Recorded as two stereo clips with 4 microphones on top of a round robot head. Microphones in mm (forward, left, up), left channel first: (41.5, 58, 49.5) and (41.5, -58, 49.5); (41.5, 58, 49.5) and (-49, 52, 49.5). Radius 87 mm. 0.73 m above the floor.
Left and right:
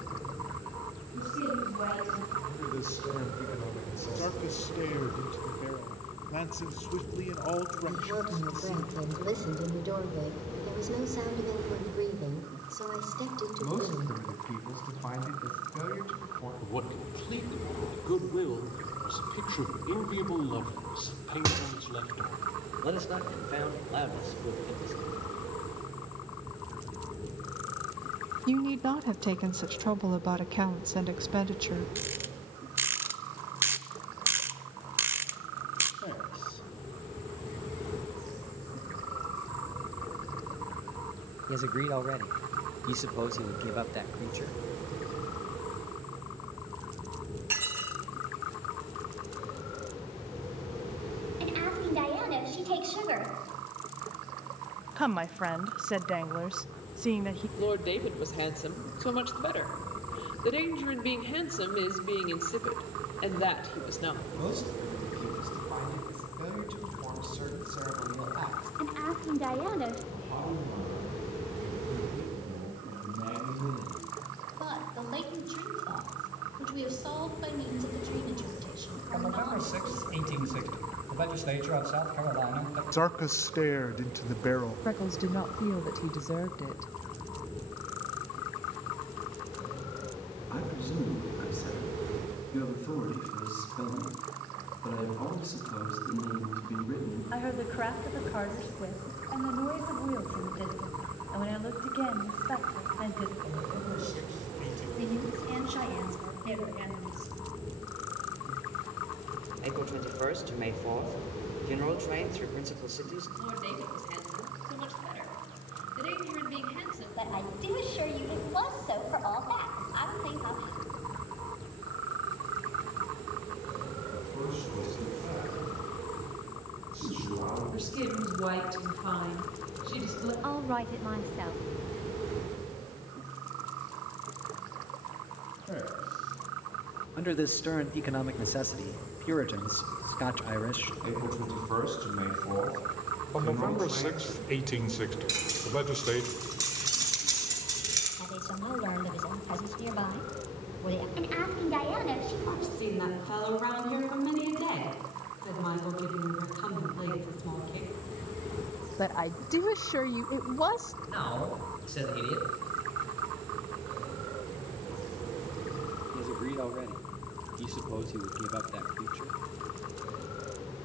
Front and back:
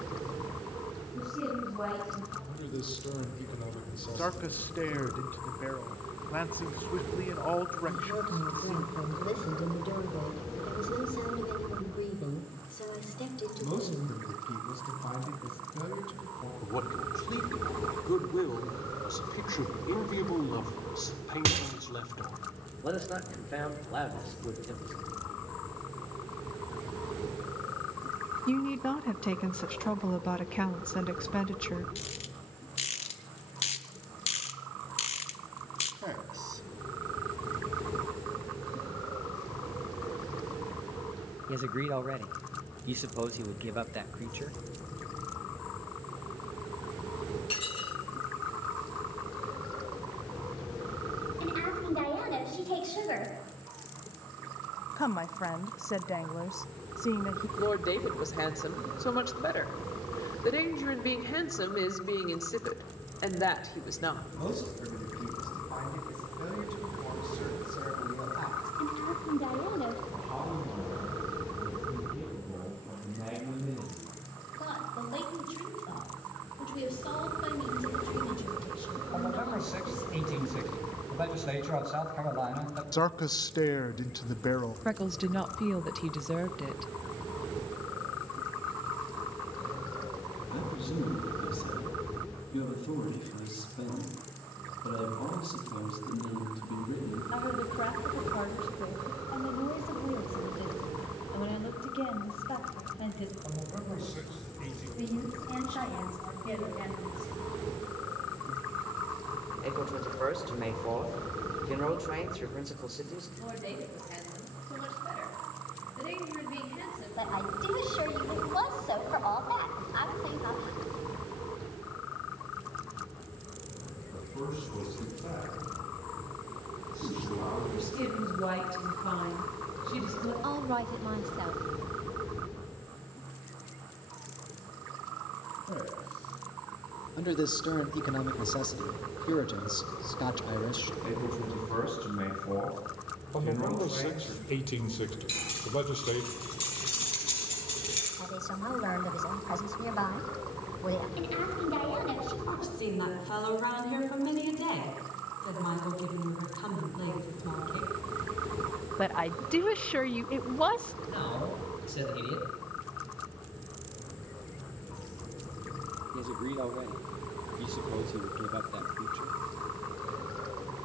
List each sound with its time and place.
1.1 s a woman speaking: 90° right, 7.5 m
2.5 s a man speaking: 20° left, 3 m
4.2 s a man speaking: 75° left, 1.2 m
7.9 s a woman speaking: 35° right, 2.5 m
13.6 s a man speaking: 15° left, 6 m
16.6 s a man speaking: 50° left, 2.5 m
21.4 s a rattle: 160° right, 0.9 m
22.8 s a man speaking: 75° right, 2.5 m
28.5 s a woman speaking: 65° right, 0.8 m
31.9 s a rattle: 20° right, 0.9 m
36.0 s a man speaking: 135° left, 1.8 m
41.5 s a man speaking: 130° right, 0.7 m
47.5 s dishes clattering: 20° right, 2.0 m
51.4 s a woman speaking: 50° right, 5 m
55.0 s a woman speaking: 10° right, 0.6 m
57.6 s a woman speaking: 55° left, 2 m
64.3 s a man speaking: 50° right, 6.5 m
68.8 s a woman speaking: 5° right, 1.6 m
70.1 s a man speaking: 90° right, 7.5 m
74.6 s a woman speaking: 40° right, 6 m
79.1 s a man speaking: 90° right, 4 m
82.9 s a man speaking: 30° left, 1.0 m
84.8 s a woman speaking: 95° left, 0.7 m
90.5 s a man speaking: 15° left, 8.5 m
97.3 s a woman speaking: 15° left, 4.5 m
103.4 s a man speaking: 80° right, 7.5 m
105.0 s a woman speaking: 70° right, 6.5 m
109.6 s a man speaking: 90° right, 3 m
113.4 s a woman speaking: 70° right, 6 m
117.2 s a woman speaking: 45° left, 5 m
124.1 s a man speaking: 55° right, 8.5 m
127.7 s a woman speaking: 40° right, 9.5 m
130.4 s a woman speaking: 160° right, 1.0 m
135.7 s a man speaking: straight ahead, 5.5 m
137.2 s a man speaking: 20° left, 1.6 m
141.0 s a man speaking: 35° right, 9 m
143.3 s a man speaking: 5° left, 3 m
145.3 s cutlery clinking: 30° right, 8 m
148.2 s a woman speaking: 55° left, 3 m
151.2 s a woman speaking: 10° left, 6.5 m
152.5 s a woman speaking: 35° left, 6 m
159.0 s a woman speaking: 70° left, 0.6 m
161.1 s a man speaking: 10° left, 9.5 m
166.1 s a man speaking: 175° right, 0.9 m